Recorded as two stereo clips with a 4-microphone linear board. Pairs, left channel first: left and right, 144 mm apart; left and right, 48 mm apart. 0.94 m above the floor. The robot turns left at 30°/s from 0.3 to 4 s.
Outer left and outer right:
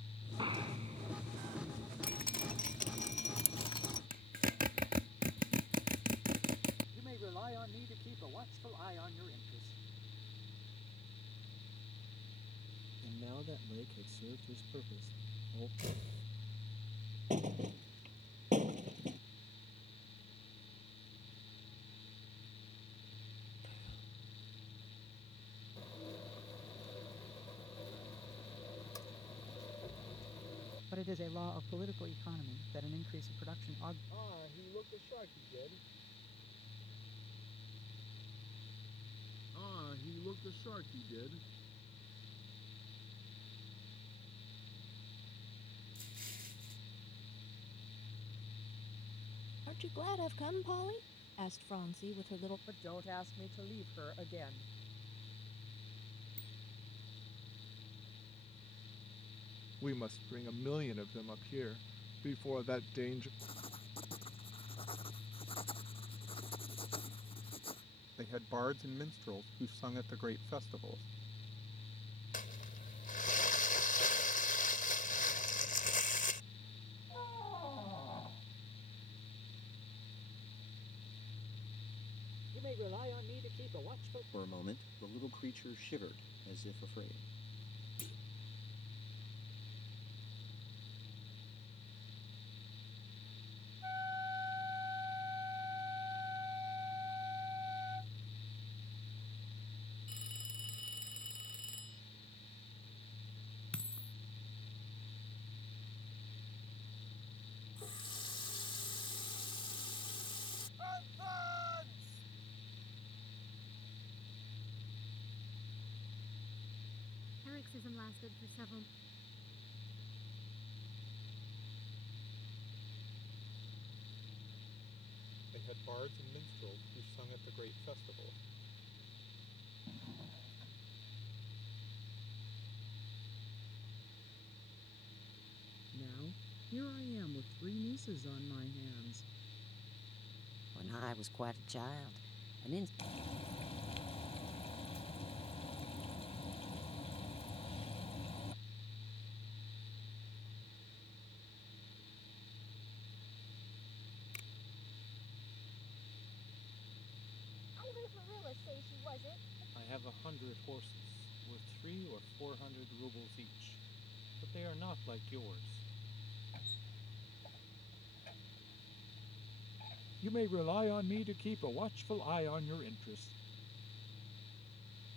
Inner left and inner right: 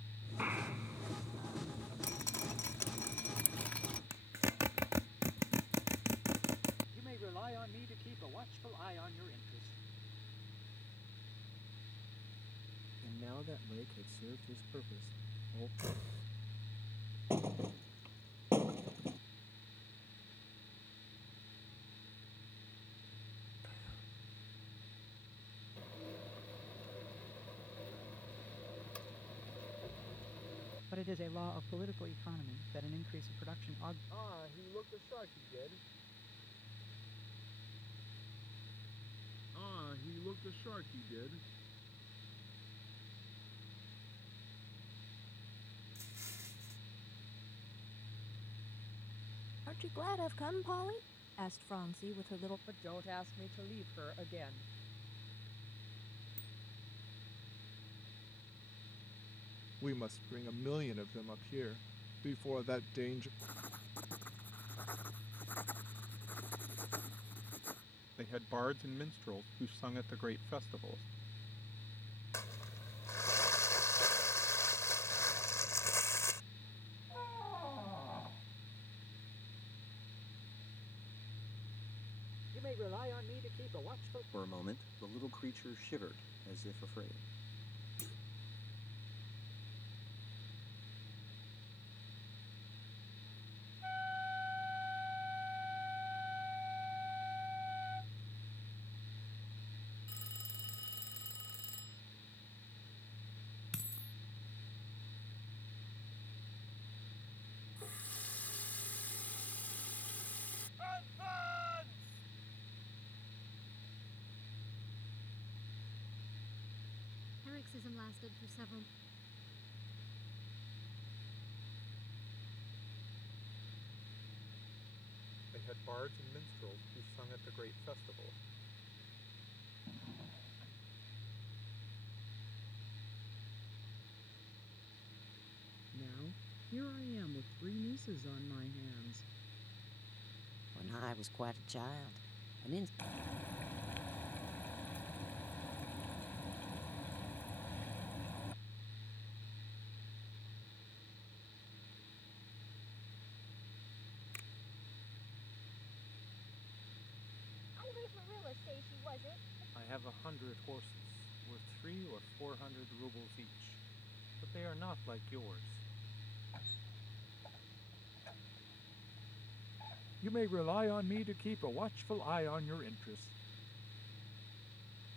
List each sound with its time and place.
0.4 s a gunshot: 35° right (ahead or behind); by 1.9 s 80° right
2.0 s dripping: 85° left; by 4.0 s 25° left (ahead or behind)
4.1 s a zipper: 80° right
6.9 s a man speaking: 25° right (ahead or behind)
13.0 s a man speaking: 45° right (ahead or behind)
15.8 s a camera shutter: 70° right (ahead or behind)
17.3 s a thud: 60° right (ahead or behind)
23.6 s whispering: 55° left (ahead or behind)
25.8 s dishes clattering: 25° left (ahead or behind)
30.9 s a man speaking: 20° right (ahead or behind)
34.1 s a man speaking: 65° left (ahead or behind)
39.5 s a man speaking: 30° left (ahead or behind)
46.0 s an explosion: 75° right (ahead or behind)
49.7 s a woman speaking: 50° left (ahead or behind)
52.7 s a woman speaking: 20° left (ahead or behind)
56.4 s a bicycle bell: 70° left (ahead or behind)
59.8 s a woman speaking: 5° left (ahead or behind)
63.4 s writing: 40° left (ahead or behind)
68.2 s a man speaking: 25° right (ahead or behind)
72.3 s crumpling: 75° left (ahead or behind)
77.1 s a squeak: 35° left (ahead or behind)
82.5 s a man speaking: 55° right (ahead or behind)
84.3 s a man speaking: 65° left (ahead or behind)
88.0 s a clunk: 75° left (ahead or behind)
93.8 s a flute: 25° right (ahead or behind)
100.1 s a phone ringing: 70° left (ahead or behind)
103.7 s a dropped coin: 10° left (ahead or behind)
107.8 s a running tap: 35° left (ahead or behind)
110.8 s a shout: 25° right (ahead or behind)
117.4 s a woman speaking: 10° left (ahead or behind)
125.5 s a man speaking: 55° left (ahead or behind)
129.9 s a drawer: 25° right (ahead or behind)
135.9 s a woman speaking: 20° left (ahead or behind)
140.8 s a woman speaking: centre (ahead or behind)
143.0 s frying: 45° left (ahead or behind)
154.3 s a finger snap: 55° left (ahead or behind)
157.8 s a woman speaking: 25° left (ahead or behind)
159.8 s a man speaking: 50° left (ahead or behind)
166.5 s a squeak: 75° left (ahead or behind)
170.2 s a man speaking: 50° left (ahead or behind)